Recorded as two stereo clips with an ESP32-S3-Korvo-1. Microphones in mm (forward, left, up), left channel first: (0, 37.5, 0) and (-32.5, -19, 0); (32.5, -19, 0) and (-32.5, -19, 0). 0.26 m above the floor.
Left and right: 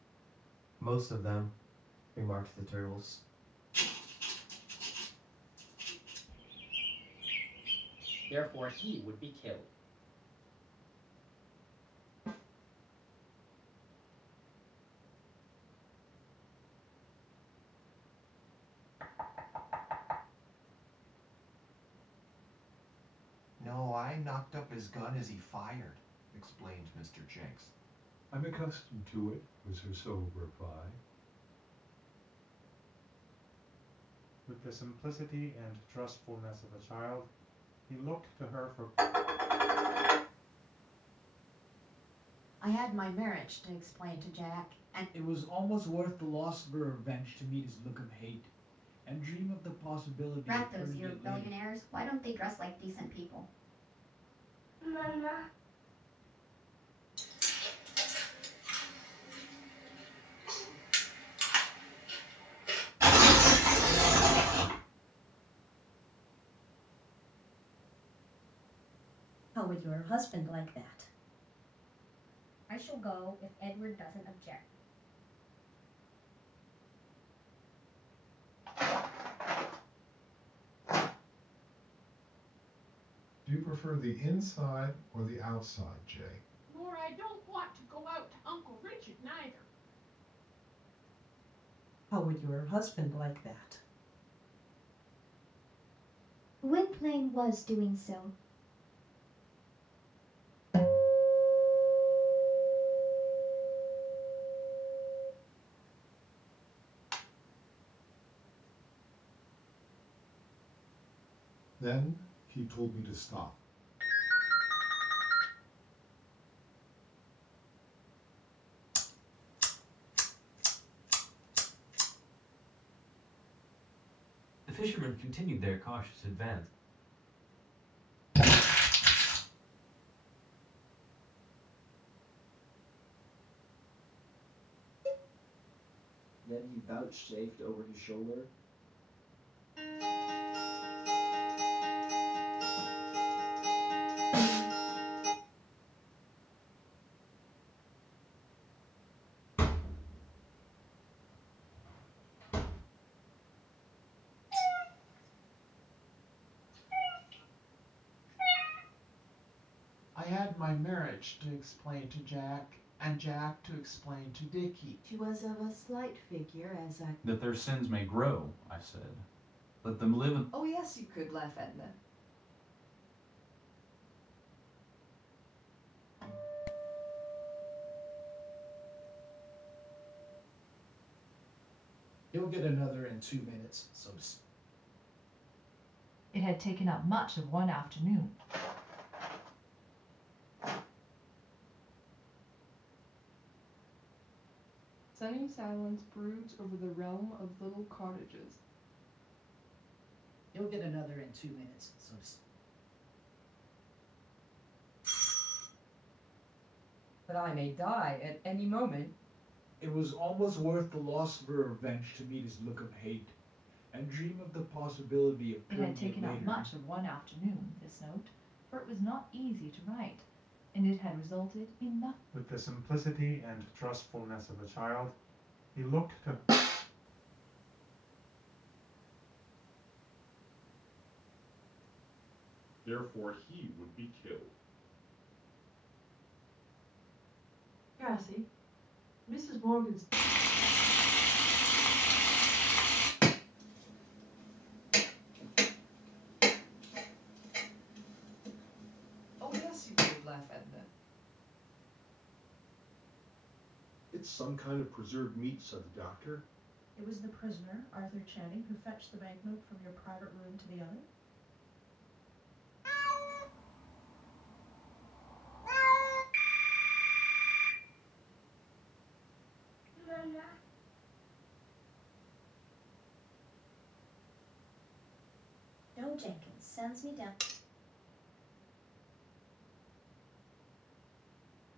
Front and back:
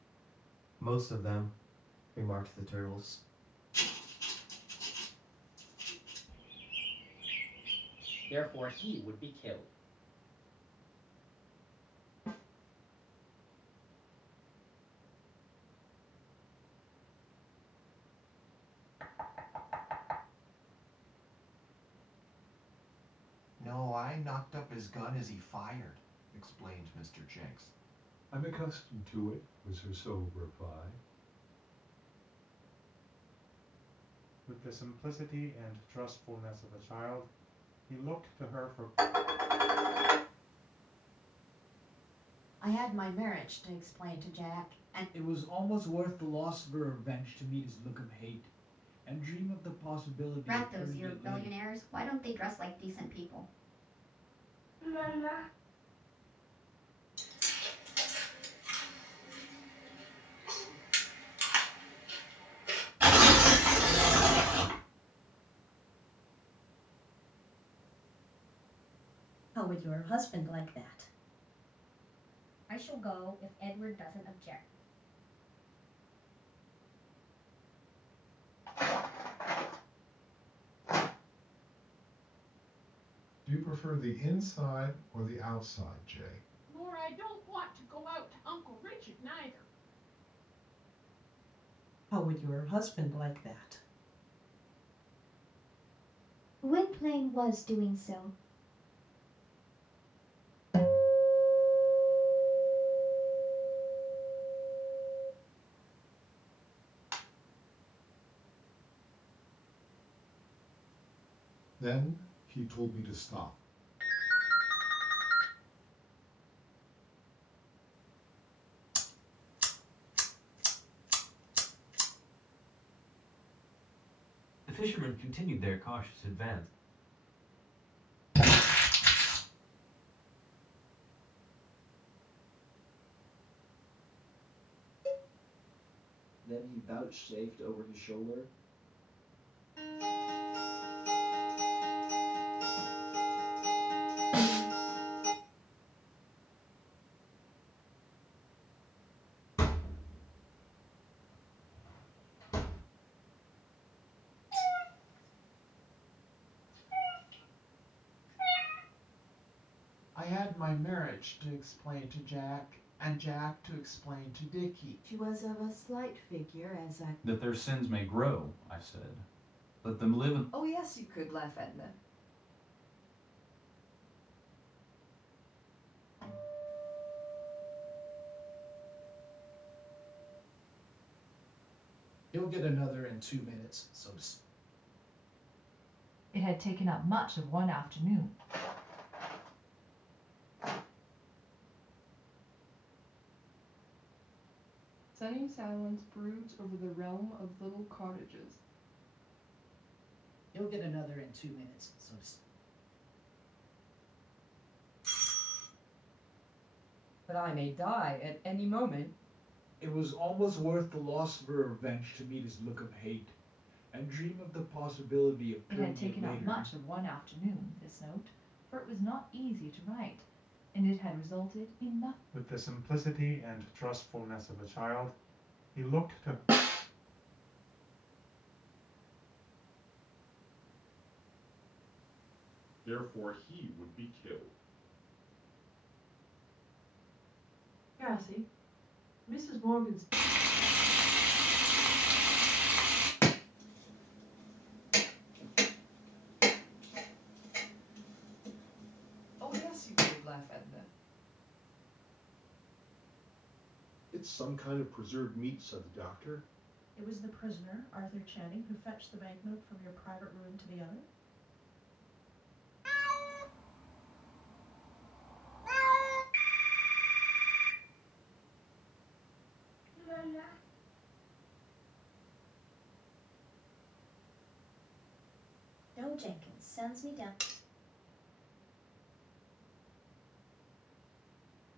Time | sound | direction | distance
0.8 | a man speaking | 55° right | 2.0 m
3.7 | writing | 10° left | 0.7 m
6.3 | a bird | 45° left | 0.9 m
8.3 | a man speaking | 50° right | 1.4 m
12.3 | a snare drum | 60° right | 0.8 m
19.0 | knocking | 90° right | 1.2 m
23.6 | a man speaking | 55° right | 1.2 m
28.3 | a man speaking | 120° right | 1.5 m
34.5 | a man speaking | 160° left | 0.9 m
39.0 | dishes clattering | 165° right | 1.1 m
42.6 | a woman speaking | 5° left | 1.4 m
45.1 | a man speaking | 10° left | 1.1 m
50.5 | a woman speaking | 130° right | 2.0 m
54.8 | a child speaking | 20° right | 1.2 m
57.2 | chewing | 175° left | 1.2 m
63.0 | tearing paper | 135° right | 1.4 m
69.5 | a woman speaking | 25° left | 1.8 m
72.7 | a woman speaking | 45° left | 1.0 m
78.7 | footsteps | 45° right | 1.6 m
83.5 | a man speaking | 70° right | 2.0 m
86.7 | a woman speaking | 40° right | 1.2 m
92.1 | a woman speaking | 65° left | 1.0 m
96.6 | a woman speaking | 10° right | 1.0 m
100.7 | a guitar | 20° left | 0.7 m
107.1 | a ringtone | 135° left | 0.9 m
111.8 | a man speaking | 75° left | 1.1 m
114.0 | a ringtone | 135° right | 1.1 m
119.0 | ticking | 120° left | 0.6 m
124.7 | a man speaking | 40° right | 2.0 m
128.3 | crumpling | 20° left | 1.3 m
135.1 | a cowbell | 75° right | 1.3 m
136.4 | a man speaking | 130° right | 1.4 m
139.8 | a guitar | 45° right | 1.5 m
144.3 | a snare drum | 140° right | 1.8 m
149.6 | a thud | 10° left | 0.9 m
154.5 | a cat meowing | 25° right | 1.2 m
160.2 | a woman speaking | 20° right | 1.6 m
165.0 | a woman speaking | 10° right | 1.4 m
167.2 | a man speaking | 85° right | 1.7 m
170.5 | a woman speaking | 50° right | 1.6 m
176.2 | a guitar | 15° right | 1.9 m
182.3 | a man speaking | 100° right | 1.4 m
186.3 | a woman speaking | 145° left | 1.3 m
188.4 | footsteps | 55° right | 1.6 m
195.2 | a woman speaking | 150° left | 1.1 m
200.5 | a man speaking | 65° right | 1.9 m
205.0 | a doorbell | 80° right | 1.7 m
207.3 | a woman speaking | 45° left | 1.1 m
209.8 | a man speaking | 140° right | 1.1 m
215.7 | a woman speaking | 15° left | 1.0 m
222.3 | a man speaking | 110° right | 1.6 m
226.5 | a snare drum | 125° right | 0.6 m
232.8 | a man speaking | 30° left | 1.6 m
238.0 | a woman speaking | 35° right | 1.8 m
240.1 | frying | 120° left | 0.5 m
243.2 | chopping | straight ahead | 1.1 m
249.4 | a woman speaking | 40° right | 1.0 m
254.1 | a man speaking | 130° right | 1.2 m
257.0 | a woman speaking | 65° right | 1.8 m
262.9 | a cat meowing | 95° left | 0.6 m
266.3 | a phone ringing | 20° right | 1.3 m
270.0 | a child speaking | straight ahead | 0.7 m
276.0 | a woman speaking | 155° right | 1.0 m
277.4 | cutlery clinking | 135° left | 0.5 m